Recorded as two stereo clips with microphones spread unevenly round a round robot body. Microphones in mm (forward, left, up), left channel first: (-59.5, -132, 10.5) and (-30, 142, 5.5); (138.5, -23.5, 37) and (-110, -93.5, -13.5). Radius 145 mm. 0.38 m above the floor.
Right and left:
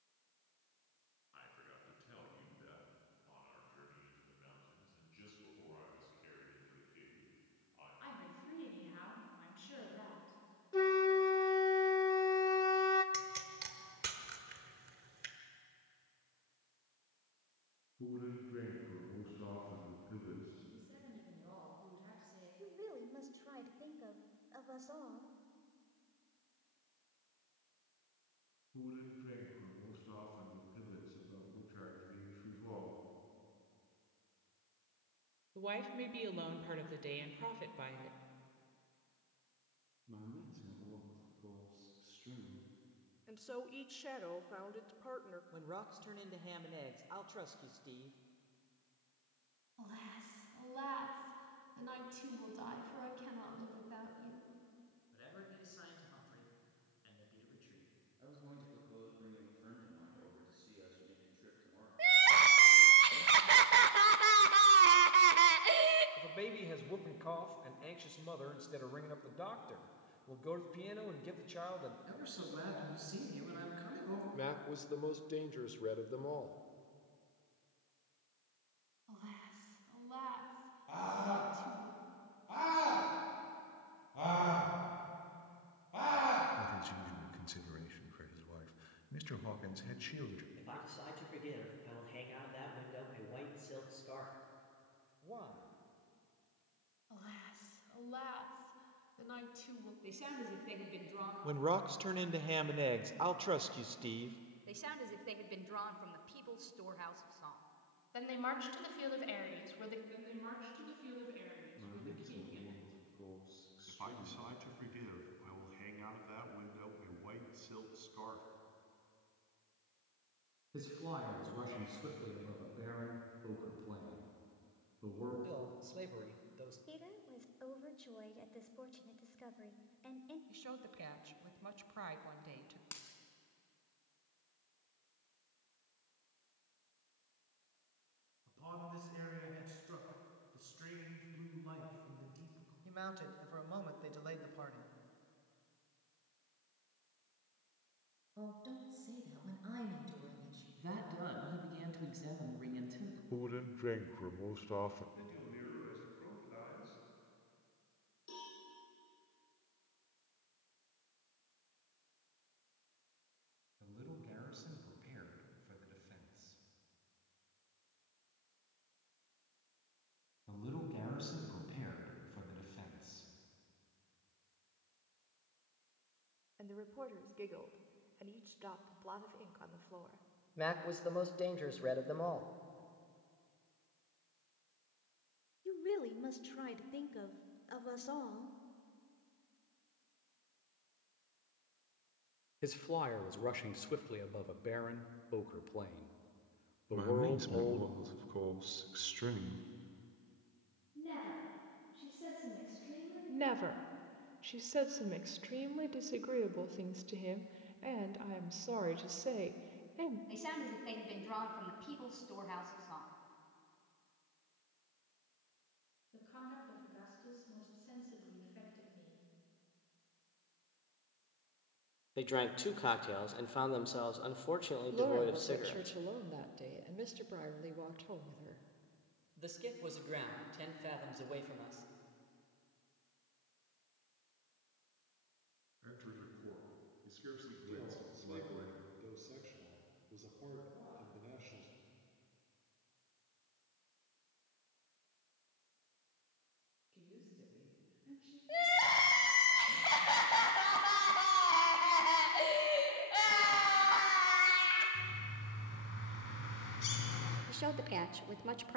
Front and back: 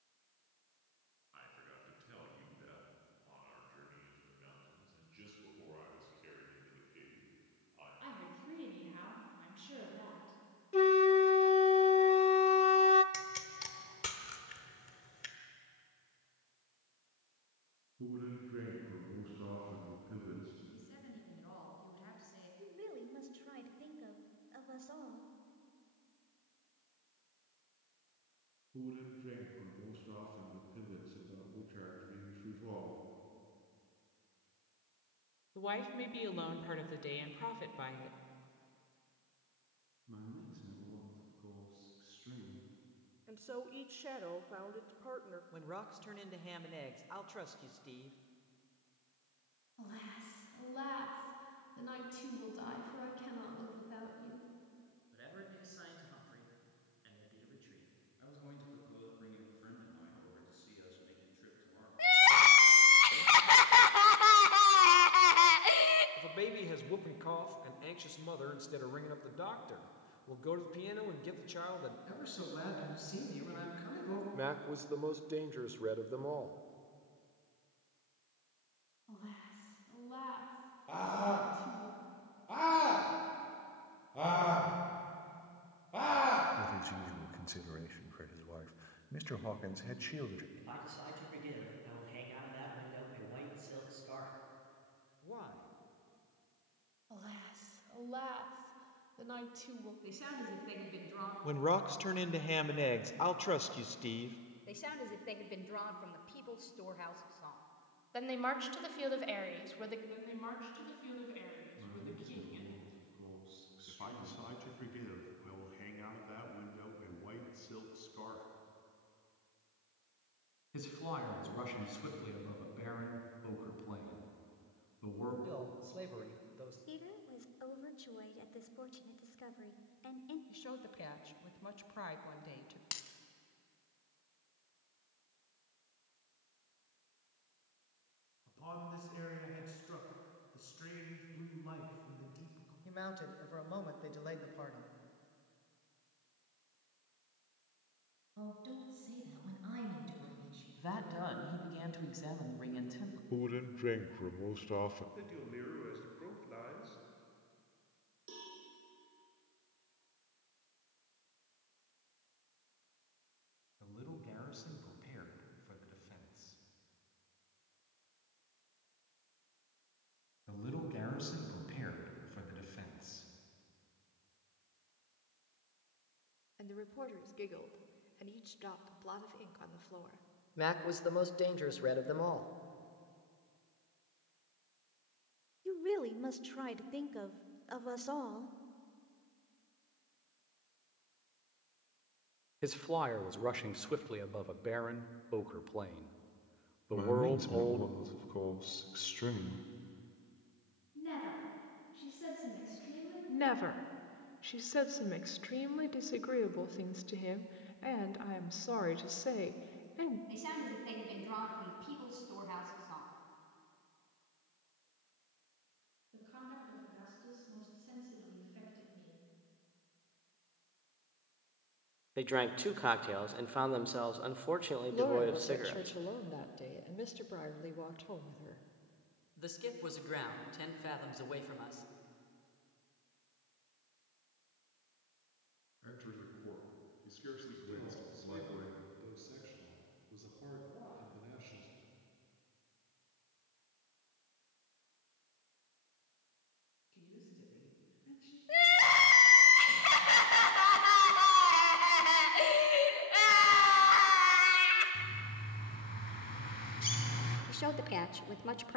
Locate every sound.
1.3 s a man speaking: 135° right, 6 m; by 7.9 s 105° right, 11 m
8.0 s a woman speaking: 100° right, 7 m
10.7 s a flute: 40° right, 0.7 m
13.1 s a pop: 75° left, 1.5 m
18.0 s a man speaking: 140° right, 4.5 m
20.6 s a woman speaking: 10° left, 4.5 m
22.6 s a woman speaking: 160° left, 1.9 m
28.7 s a man speaking: 100° right, 4 m
35.5 s a woman speaking: 50° left, 1.3 m
40.1 s a man speaking: 150° left, 4 m
43.3 s a woman speaking: 170° left, 0.9 m
45.5 s a man speaking: 135° left, 0.9 m
49.8 s a woman speaking: 60° left, 3.5 m
55.1 s a man speaking: 125° right, 6 m
58.2 s a man speaking: 10° left, 7 m
62.0 s crying: 40° left, 0.6 m
66.2 s a man speaking: 10° right, 1.2 m
72.1 s a man speaking: 50° left, 5 m
74.3 s a man speaking: 120° right, 1.1 m
79.1 s a woman speaking: 90° left, 3 m
80.9 s a scream: 70° right, 8.5 m
86.6 s a man speaking: 70° right, 1.4 m
90.6 s a man speaking: 160° right, 6 m
95.2 s a man speaking: 20° left, 1.9 m
97.1 s a woman speaking: 100° right, 2 m
100.0 s a woman speaking: 150° left, 3.5 m
101.4 s a man speaking: 70° left, 0.8 m
104.7 s a woman speaking: 80° left, 1.2 m
108.1 s a woman speaking: 80° right, 2 m
110.1 s a woman speaking: 25° left, 3.5 m
111.8 s a man speaking: 175° right, 5 m
113.9 s a man speaking: 65° left, 3 m
120.7 s a man speaking: 10° left, 4.5 m
125.4 s a man speaking: 125° left, 1.6 m
126.9 s a woman speaking: 10° right, 1.3 m
130.5 s a woman speaking: 60° left, 1.4 m
132.9 s a dropped coin: 15° right, 0.9 m
138.5 s a man speaking: 50° left, 5.5 m
142.8 s a man speaking: 70° left, 1.7 m
148.4 s a woman speaking: 160° left, 5 m
150.8 s a woman speaking: 25° left, 2.5 m
153.3 s a man speaking: 25° right, 0.9 m
155.2 s a man speaking: 75° right, 6 m
158.3 s a cowbell: 125° right, 8.5 m
163.8 s a man speaking: 35° left, 3 m
170.5 s a man speaking: 25° right, 3 m
176.6 s a woman speaking: 15° left, 1.0 m
180.6 s a man speaking: 10° right, 1.1 m
185.7 s a woman speaking: 90° right, 1.0 m
192.6 s a man speaking: 105° right, 0.9 m
196.9 s a man speaking: 75° left, 1.1 m
200.9 s a woman speaking: 25° right, 6 m
203.3 s a woman speaking: 45° left, 0.9 m
210.3 s a woman speaking: 175° left, 3 m
216.1 s a woman speaking: 135° right, 8.5 m
222.2 s a man speaking: 130° right, 0.9 m
224.9 s a woman speaking: 75° left, 0.9 m
229.4 s a man speaking: 30° left, 1.9 m
235.8 s a man speaking: 45° left, 5 m
237.7 s a man speaking: 150° left, 5 m
240.7 s a man speaking: 80° right, 9 m
246.9 s a woman speaking: straight ahead, 8.5 m
248.5 s crying: 20° right, 1.8 m
254.9 s a bird: 45° right, 3 m
257.5 s a woman speaking: 65° left, 0.8 m